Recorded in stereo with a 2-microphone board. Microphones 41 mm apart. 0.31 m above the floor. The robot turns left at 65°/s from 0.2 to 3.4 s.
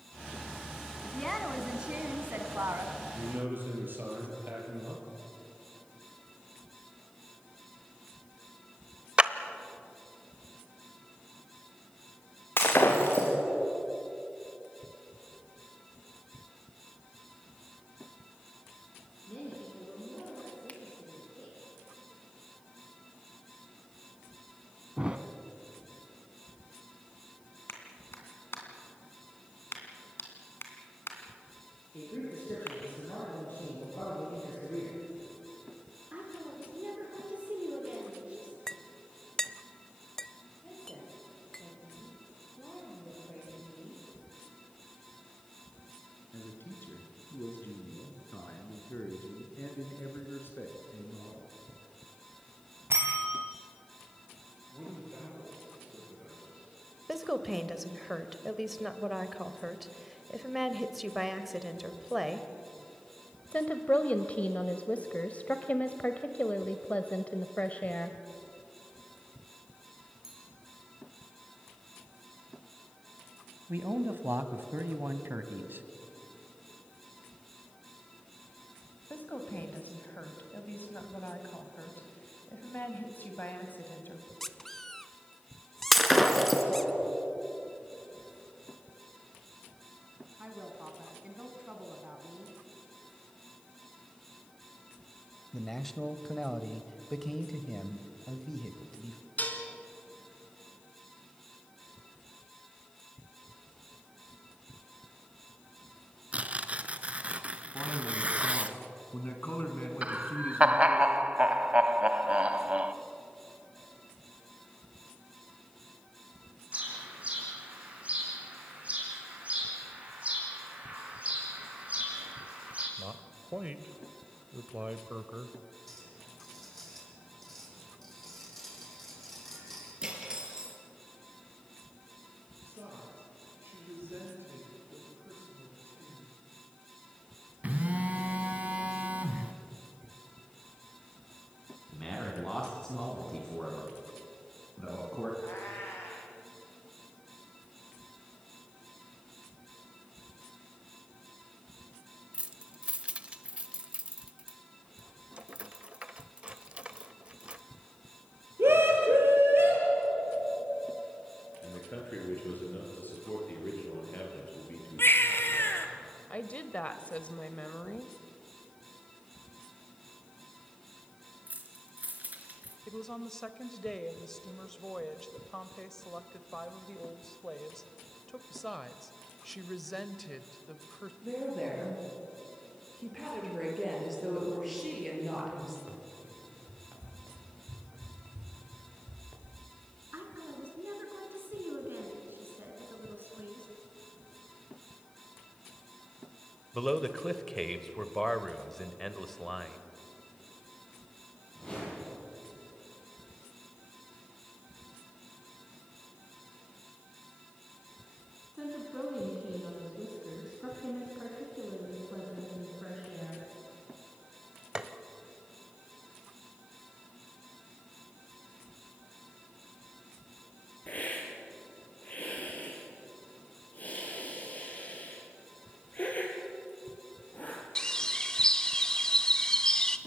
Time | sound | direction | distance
1.0 | a woman speaking | 30° left | 2.5 m
3.0 | a man speaking | 75° right (ahead or behind) | 6 m
9.2 | a clap | 25° right (ahead or behind) | 0.9 m
12.6 | breaking glass | 60° left (ahead or behind) | 4.5 m
19.3 | a woman speaking | 35° left (ahead or behind) | 4.5 m
20.7 | a finger snap | 35° left (ahead or behind) | 2.0 m
25.0 | a thud | 20° right (ahead or behind) | 1.3 m
27.7 | a clap | 70° left (ahead or behind) | 3 m
31.9 | a man speaking | 55° left (ahead or behind) | 7 m
36.1 | a woman speaking | 35° right (ahead or behind) | 9 m
38.7 | a clink | 15° left (ahead or behind) | 0.6 m
40.6 | a woman speaking | 30° left (ahead or behind) | 8.5 m
46.3 | a man speaking | 55° left (ahead or behind) | 3.5 m
52.9 | a bell | 85° right | 3.5 m
54.7 | a man speaking | 25° right (ahead or behind) | 9 m
57.1 | a woman speaking | centre (ahead or behind) | 1.4 m
63.5 | a woman speaking | 35° left (ahead or behind) | 1.0 m
70.2 | a clink | 15° right (ahead or behind) | 7 m
73.7 | a man speaking | 55° right (ahead or behind) | 1.7 m
79.1 | a woman speaking | 50° left (ahead or behind) | 2.5 m
84.4 | a squeak | 10° left (ahead or behind) | 0.8 m
85.9 | breaking glass | centre (ahead or behind) | 2 m
90.4 | a woman speaking | 25° right (ahead or behind) | 3.5 m
95.5 | a man speaking | 10° left (ahead or behind) | 1.3 m
99.4 | dishes clattering | 45° left (ahead or behind) | 2.5 m
106.3 | tearing paper | 35° right (ahead or behind) | 1.0 m
107.7 | a man speaking | 45° left (ahead or behind) | 3.5 m
110.0 | laughter | 30° right (ahead or behind) | 1.4 m
116.7 | a bird | 30° right (ahead or behind) | 4.5 m
123.0 | a man speaking | 30° right (ahead or behind) | 1.0 m
125.9 | a clink | 10° left (ahead or behind) | 7.5 m
130.0 | cutlery clinking | 20° right (ahead or behind) | 4 m
132.6 | a woman speaking | 65° right (ahead or behind) | 7 m
137.6 | a phone buzzing | 35° right (ahead or behind) | 1.9 m
141.9 | a man speaking | 15° left (ahead or behind) | 3 m
145.4 | a cat meowing | 85° left | 3.5 m
152.3 | keys jangling | 25° right (ahead or behind) | 0.7 m
158.6 | a scream | 75° right (ahead or behind) | 6 m
161.6 | a man speaking | 45° left (ahead or behind) | 5.5 m
165.0 | a baby crying | 65° left (ahead or behind) | 1.9 m
166.3 | a woman speaking | 35° left (ahead or behind) | 1.0 m
171.5 | keys jangling | 40° right (ahead or behind) | 3 m
172.9 | a woman speaking | 15° left (ahead or behind) | 1.1 m
178.5 | a woman speaking | 5° left (ahead or behind) | 0.9 m
181.2 | a woman speaking | centre (ahead or behind) | 7 m
185.9 | running footsteps | 40° right (ahead or behind) | 6 m
190.1 | a woman speaking | 60° right (ahead or behind) | 4.5 m
196.7 | a man speaking | 10° left (ahead or behind) | 1.2 m
201.6 | a whoosh | 25° left (ahead or behind) | 10 m
208.5 | a woman speaking | 5° right (ahead or behind) | 4 m
214.8 | tapping | 15° right (ahead or behind) | 1.1 m
220.9 | a hiss | 40° left (ahead or behind) | 4 m
227.8 | a bird | 15° left (ahead or behind) | 0.9 m